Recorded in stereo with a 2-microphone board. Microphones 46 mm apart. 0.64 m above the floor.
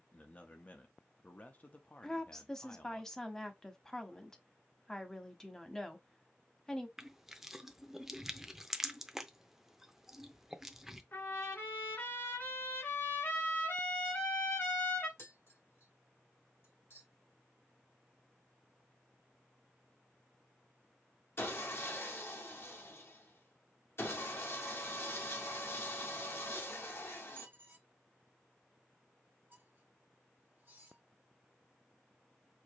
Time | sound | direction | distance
0.1 | a man speaking | 35° left (ahead or behind) | 0.7 m
2.0 | a woman speaking | 15° left (ahead or behind) | 0.9 m
7.0 | crushing | 10° right (ahead or behind) | 0.5 m
11.1 | a trumpet | 55° left (ahead or behind) | 1.8 m
15.2 | tapping | 60° left (ahead or behind) | 2.5 m
21.4 | sawing | 60° left (ahead or behind) | 1.0 m
27.4 | a squeak | 55° right (ahead or behind) | 1.3 m